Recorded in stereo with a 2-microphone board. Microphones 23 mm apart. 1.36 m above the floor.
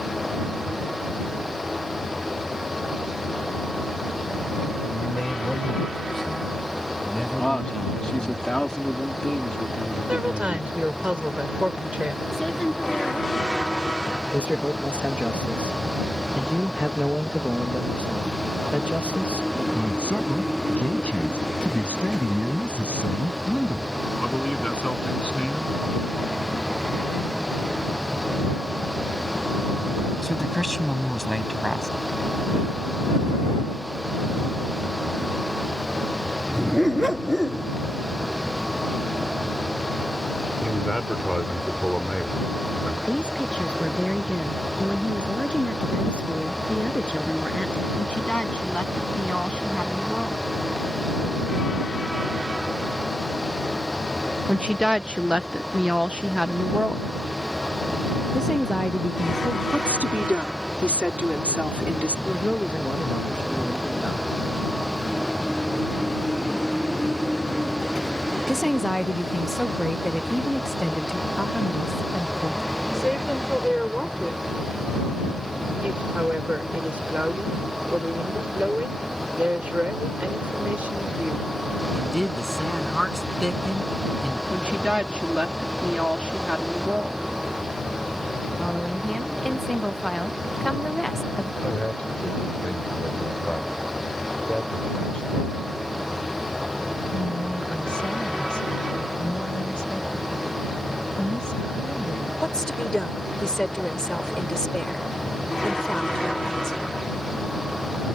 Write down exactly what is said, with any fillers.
She's a thousand of them things. Several times we were puzzled by Portland Trail. Mister Hope must have justice, and you have no one to blame but yourself. But justice? Mm, certainly. Game chance. To be standing here is so wonderful. I believe that self-esteem. So the Christian woman was laid to rest. He was advertising for Ptolemaeus. These pictures were very good, and when he was large enough to go to school, the other children were at it. When she died, she left it to be all she had in the world. When she died, she left it to be all she had in the world. This anxiety became so what's to be done, he said to himself in this. There's no reason why the doctor should do anything about it. This anxiety became so great that it even extended to Ahanis and Portland. Save them till they are wanted. If, however, it is cloudy or the wind is blowing, there is rarely any formation of view. Did the sad hearts thicken? And when she died, she left me all she had in the world. Following him, in single file, come the rest of the What's to be done, he said to himself in despair, and found no answer.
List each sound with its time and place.
4.9 s a man speaking: 25° left (ahead or behind); by 8.3 s 10° left (ahead or behind)
7.3 s a man speaking: 40° left (ahead or behind)
10.1 s a woman speaking: 60° right (ahead or behind)
12.3 s a woman speaking: 20° left (ahead or behind)
14.3 s a man speaking: 85° right
19.8 s a man speaking: 80° left
24.2 s a man speaking: 65° left (ahead or behind)
30.2 s a man speaking: centre (ahead or behind)
36.5 s a dog barking: 5° left (ahead or behind)
40.6 s a man speaking: 40° left (ahead or behind)
43.1 s a woman speaking: 60° left (ahead or behind)
48.0 s a woman speaking: 85° left
54.5 s a woman speaking: 50° right (ahead or behind)
58.3 s a woman speaking: 35° left (ahead or behind)
59.7 s a woman speaking: 85° right
62.2 s a man speaking: 75° left (ahead or behind)
68.5 s a woman speaking: 15° left (ahead or behind)
72.9 s a woman speaking: 5° right (ahead or behind)
75.8 s a woman speaking: 80° right
81.9 s a man speaking: 10° left (ahead or behind)
84.5 s a woman speaking: 70° right (ahead or behind)
88.6 s a woman speaking: 15° left (ahead or behind)
91.6 s a man speaking: 60° left (ahead or behind)
97.1 s a woman speaking: 40° left (ahead or behind)
102.4 s a woman speaking: 30° left (ahead or behind)